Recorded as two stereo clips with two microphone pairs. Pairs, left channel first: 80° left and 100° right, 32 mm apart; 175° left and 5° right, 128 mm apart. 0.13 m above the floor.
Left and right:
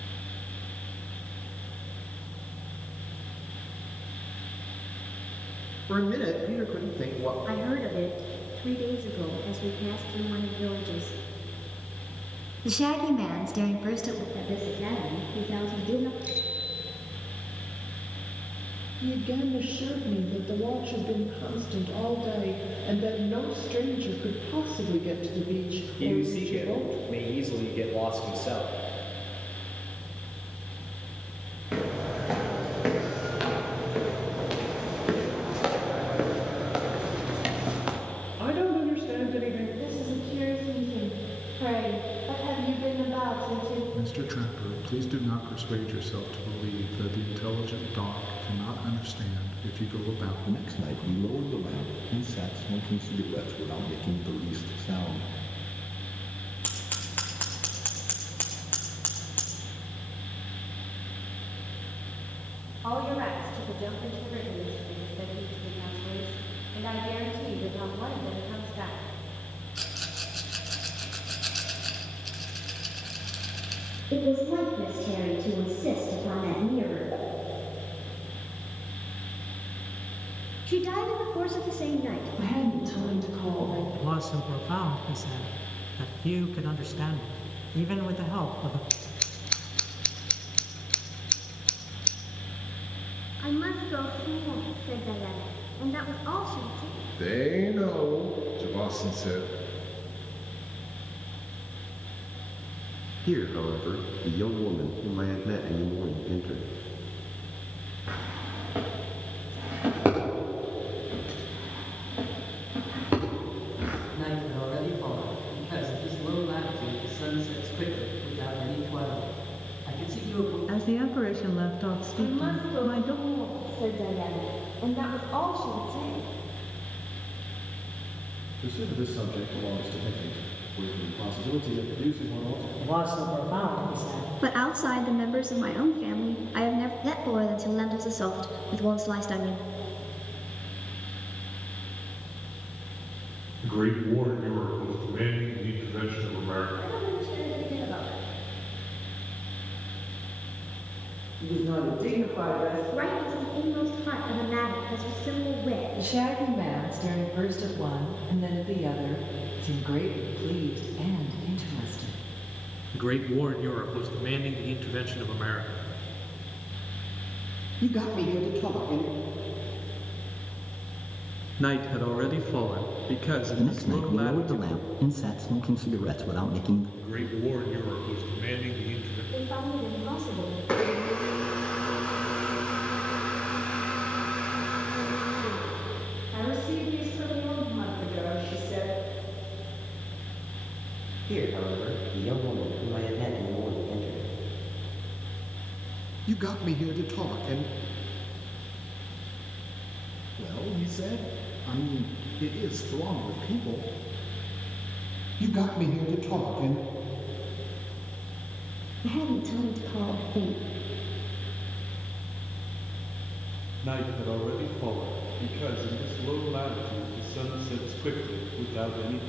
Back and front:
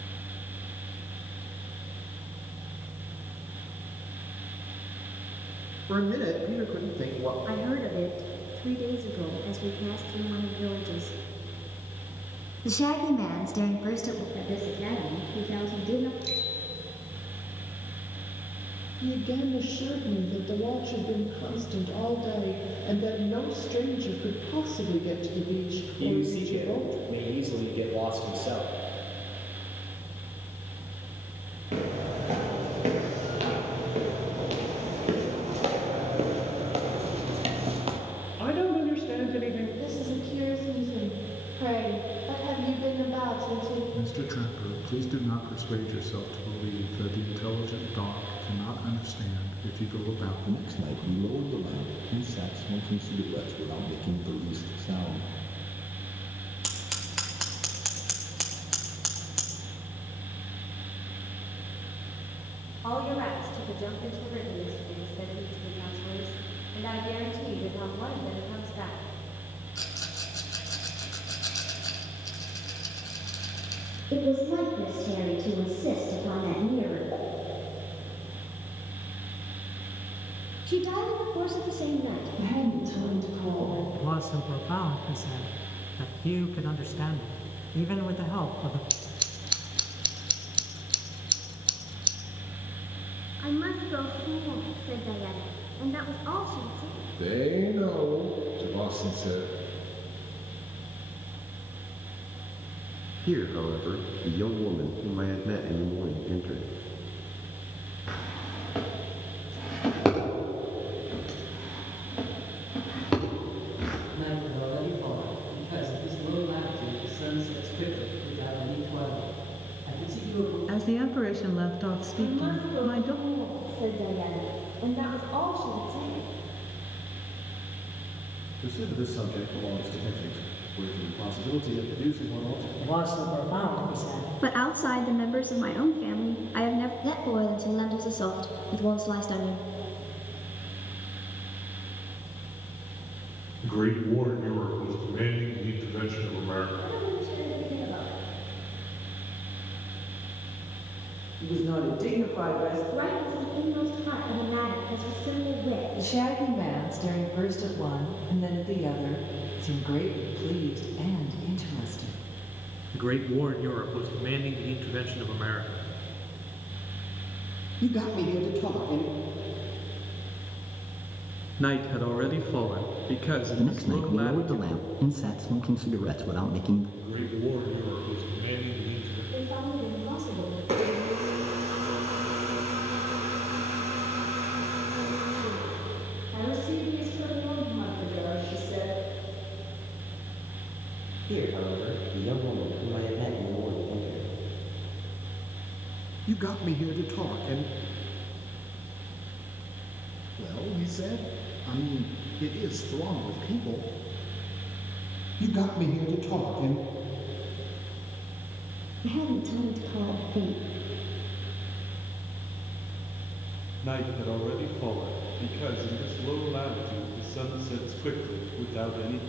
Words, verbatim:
For a minute, Peter couldn't think what. I heard of it three days ago as we passed through one of the villages. The shaggy man staring first at, at this academy, he felt he did not. He again assured me that the watch had been constant all day and that no stranger could possibly get to the beach or reach a boat. May easily get lost himself. I don't understand anything. This is a curious meeting. Pray, what have you been about lately? Mister Trapper, please do not persuade yourself to believe that the intelligent dog cannot understand if you go about. The next night, we lowered the lamp and sat smoking cigarettes without making the least sound. All your rats took a jump into the river yesterday instead of into the castaways, and I guarantee that not one of them comes back. It was like Miss Terry to insist upon that mirror. She died in the course of the same night. I hadn't time to call. It was so profound, he said, that few could understand it, even with the help of a... I must go home, said Diana, and that was all she would say. They know, Devassin said. Here, however, the young woman whom I had met in the morning entered. Night had already fallen, because at this low latitude the sun sets quickly, without any twilight. I could see you... As the apparition left off speaking, my daughter, said Diana, and that was all she would say. Pursuit of this subject belongs to technique, where the possibility of producing one ought. It was so profound, he said. But outside the members of my own family, I have never let boil until lentils are soft, with one sliced onion. The Great War in Europe was demanding the intervention of America. I don't understand anything about it. He was not a dignified rest. Brightness is the inmost heart of a matter has a similar wit. The shaggy man, staring first at one and then at the other, seemed greatly pleased and interested. The Great War in Europe was demanding the intervention of America. You got me here to talk, and... Night had already fallen, because... The next night we lowered the lamp and sat smoking cigarettes without making... The Great War in Europe was demanding the intervention... They found it impossible. I received these from you a month ago, she said. Here, however, the young woman whom I had met in the morning entered. You got me here to talk, and... Well, he said, I mean, it is thronged with people. You got me here to talk, and... I hadn't time to call, think. Night had already fallen, because in this low latitude the sun sets quickly, without any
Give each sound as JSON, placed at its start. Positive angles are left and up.
{"t": 5.9, "sound": "a man speaking", "azimuth_deg": 45, "distance_m": 1.8}
{"t": 7.5, "sound": "a woman speaking", "azimuth_deg": -60, "distance_m": 1.6}
{"t": 12.7, "sound": "a woman speaking", "azimuth_deg": -160, "distance_m": 1.6}
{"t": 14.3, "sound": "a woman speaking", "azimuth_deg": -100, "distance_m": 2.0}
{"t": 16.2, "sound": "a bicycle bell", "azimuth_deg": -140, "distance_m": 4.0}
{"t": 19.0, "sound": "a woman speaking", "azimuth_deg": -130, "distance_m": 3.0}
{"t": 26.0, "sound": "a man speaking", "azimuth_deg": 30, "distance_m": 3.5}
{"t": 31.7, "sound": "footsteps", "azimuth_deg": -25, "distance_m": 6.0}
{"t": 38.4, "sound": "a woman speaking", "azimuth_deg": -105, "distance_m": 3.0}
{"t": 39.8, "sound": "a woman speaking", "azimuth_deg": -65, "distance_m": 5.0}
{"t": 43.9, "sound": "a man speaking", "azimuth_deg": 170, "distance_m": 1.6}
{"t": 50.5, "sound": "a man speaking", "azimuth_deg": 25, "distance_m": 1.8}
{"t": 56.6, "sound": "scissors", "azimuth_deg": 90, "distance_m": 2.0}
{"t": 62.8, "sound": "a woman speaking", "azimuth_deg": -115, "distance_m": 5.5}
{"t": 69.8, "sound": "a rattle", "azimuth_deg": 160, "distance_m": 1.9}
{"t": 74.1, "sound": "a woman speaking", "azimuth_deg": -60, "distance_m": 3.0}
{"t": 77.1, "sound": "a pop", "azimuth_deg": -70, "distance_m": 5.5}
{"t": 80.7, "sound": "a woman speaking", "azimuth_deg": 40, "distance_m": 2.5}
{"t": 82.4, "sound": "a woman speaking", "azimuth_deg": -20, "distance_m": 6.5}
{"t": 83.9, "sound": "a man speaking", "azimuth_deg": 160, "distance_m": 1.1}
{"t": 88.9, "sound": "scissors", "azimuth_deg": 35, "distance_m": 0.6}
{"t": 93.4, "sound": "a woman speaking", "azimuth_deg": 60, "distance_m": 1.5}
{"t": 97.2, "sound": "a man speaking", "azimuth_deg": 0, "distance_m": 2.0}
{"t": 103.3, "sound": "a man speaking", "azimuth_deg": 60, "distance_m": 1.3}
{"t": 108.1, "sound": "a drawer", "azimuth_deg": -95, "distance_m": 4.0}
{"t": 114.2, "sound": "a man speaking", "azimuth_deg": 15, "distance_m": 6.0}
{"t": 120.7, "sound": "a woman speaking", "azimuth_deg": 90, "distance_m": 1.3}
{"t": 122.2, "sound": "a woman speaking", "azimuth_deg": 15, "distance_m": 3.5}
{"t": 128.6, "sound": "a man speaking", "azimuth_deg": -110, "distance_m": 4.5}
{"t": 132.8, "sound": "a man speaking", "azimuth_deg": -140, "distance_m": 4.0}
{"t": 134.4, "sound": "a woman speaking", "azimuth_deg": -115, "distance_m": 1.3}
{"t": 137.0, "sound": "a woman speaking", "azimuth_deg": 180, "distance_m": 1.3}
{"t": 143.6, "sound": "a man speaking", "azimuth_deg": -125, "distance_m": 6.0}
{"t": 146.8, "sound": "a woman speaking", "azimuth_deg": -35, "distance_m": 5.5}
{"t": 151.4, "sound": "a woman speaking", "azimuth_deg": -95, "distance_m": 7.0}
{"t": 152.9, "sound": "a woman speaking", "azimuth_deg": 25, "distance_m": 2.0}
{"t": 156.0, "sound": "a woman speaking", "azimuth_deg": -115, "distance_m": 4.0}
{"t": 162.9, "sound": "a man speaking", "azimuth_deg": 45, "distance_m": 1.4}
{"t": 167.8, "sound": "a man speaking", "azimuth_deg": 120, "distance_m": 3.5}
{"t": 171.6, "sound": "a man speaking", "azimuth_deg": 105, "distance_m": 1.4}
{"t": 173.6, "sound": "a man speaking", "azimuth_deg": 60, "distance_m": 1.0}
{"t": 177.0, "sound": "a man speaking", "azimuth_deg": 15, "distance_m": 2.0}
{"t": 179.3, "sound": "a woman speaking", "azimuth_deg": 15, "distance_m": 5.0}
{"t": 180.7, "sound": "a blender", "azimuth_deg": 25, "distance_m": 1.7}
{"t": 186.3, "sound": "a woman speaking", "azimuth_deg": -40, "distance_m": 5.5}
{"t": 191.3, "sound": "a man speaking", "azimuth_deg": -50, "distance_m": 4.0}
{"t": 196.3, "sound": "a man speaking", "azimuth_deg": 135, "distance_m": 1.1}
{"t": 200.4, "sound": "a man speaking", "azimuth_deg": 90, "distance_m": 1.5}
{"t": 205.4, "sound": "a man speaking", "azimuth_deg": 145, "distance_m": 3.0}
{"t": 209.0, "sound": "a woman speaking", "azimuth_deg": 0, "distance_m": 2.5}
{"t": 213.8, "sound": "a man speaking", "azimuth_deg": -110, "distance_m": 3.5}